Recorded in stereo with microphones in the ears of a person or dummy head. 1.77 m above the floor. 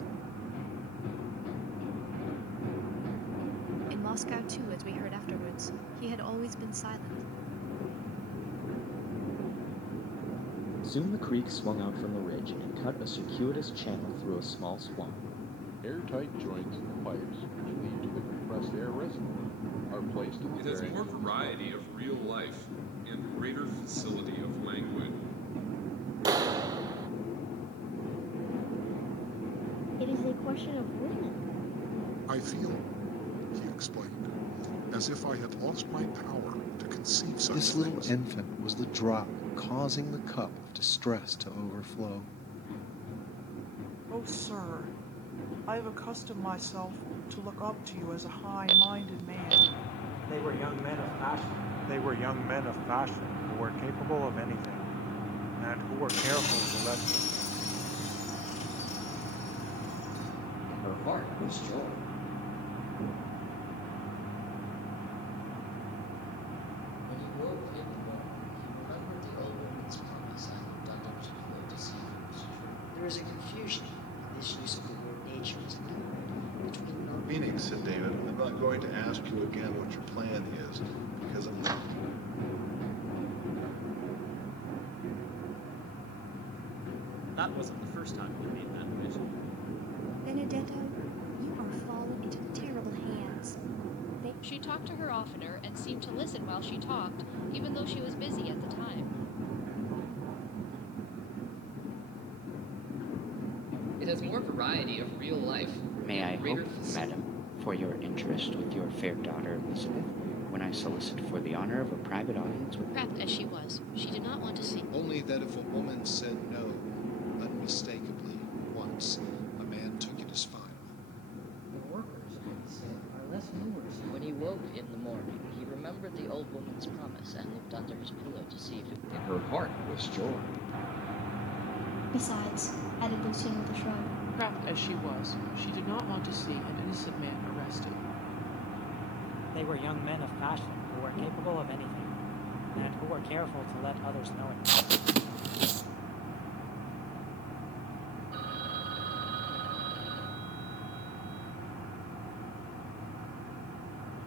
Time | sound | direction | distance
3.9 | a woman speaking | 50° right (ahead or behind) | 1.0 m
10.8 | a man speaking | 30° left (ahead or behind) | 0.7 m
15.8 | a man speaking | 10° left (ahead or behind) | 0.7 m
20.6 | a man speaking | 60° right (ahead or behind) | 3.5 m
26.2 | a clap | 20° right (ahead or behind) | 0.9 m
30.0 | a woman speaking | 30° left (ahead or behind) | 0.7 m
32.3 | a man speaking | 75° right (ahead or behind) | 0.9 m
37.5 | a man speaking | 20° left (ahead or behind) | 0.6 m
44.1 | a woman speaking | 15° right (ahead or behind) | 1.3 m
48.7 | an alarm | 40° right (ahead or behind) | 0.5 m
50.3 | a man speaking | 10° left (ahead or behind) | 6.5 m
51.9 | a man speaking | 15° right (ahead or behind) | 0.5 m
56.1 | dishes clattering | 35° left (ahead or behind) | 2.5 m
60.7 | a man speaking | 40° left (ahead or behind) | 5 m
67.1 | a man speaking | 65° left (ahead or behind) | 7.5 m
73.0 | a man speaking | 55° left (ahead or behind) | 5 m
77.3 | a man speaking | 70° right (ahead or behind) | 6 m
81.6 | a microwave | 20° right (ahead or behind) | 1.3 m
87.4 | a man speaking | 60° right (ahead or behind) | 1.7 m
90.2 | a woman speaking | 50° right (ahead or behind) | 2.5 m
94.4 | a woman speaking | 50° left (ahead or behind) | 1.1 m
104.0 | a man speaking | 50° right (ahead or behind) | 3.5 m
106.0 | a man speaking | 5° left (ahead or behind) | 1.1 m
112.9 | a woman speaking | 55° left (ahead or behind) | 0.6 m
114.9 | a man speaking | 65° left (ahead or behind) | 1.4 m
121.7 | a man speaking | 45° right (ahead or behind) | 2.5 m
124.1 | a man speaking | centre (ahead or behind) | 1.4 m
129.1 | a man speaking | 5° left (ahead or behind) | 2.5 m
132.1 | a woman speaking | 30° left (ahead or behind) | 3.5 m
134.4 | a woman speaking | 20° left (ahead or behind) | 1.3 m
139.5 | a man speaking | 30° left (ahead or behind) | 0.8 m
144.7 | tape being pulled | 40° right (ahead or behind) | 0.9 m
148.3 | a phone ringing | 55° right (ahead or behind) | 6 m